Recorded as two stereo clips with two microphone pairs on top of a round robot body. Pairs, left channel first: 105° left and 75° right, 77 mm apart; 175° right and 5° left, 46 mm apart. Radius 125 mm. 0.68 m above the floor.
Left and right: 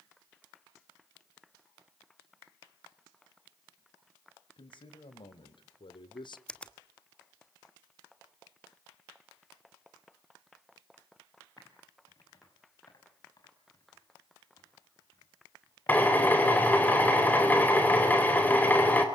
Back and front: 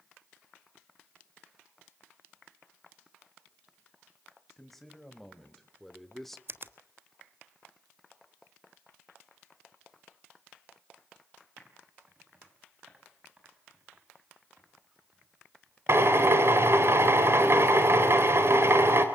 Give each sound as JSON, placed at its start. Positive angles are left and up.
{"t": 4.6, "sound": "a man speaking", "azimuth_deg": 100, "distance_m": 4.0}
{"t": 6.5, "sound": "a finger snap", "azimuth_deg": 35, "distance_m": 1.4}
{"t": 11.6, "sound": "typing on a keyboard", "azimuth_deg": 65, "distance_m": 5.0}
{"t": 15.9, "sound": "a drill", "azimuth_deg": 40, "distance_m": 3.5}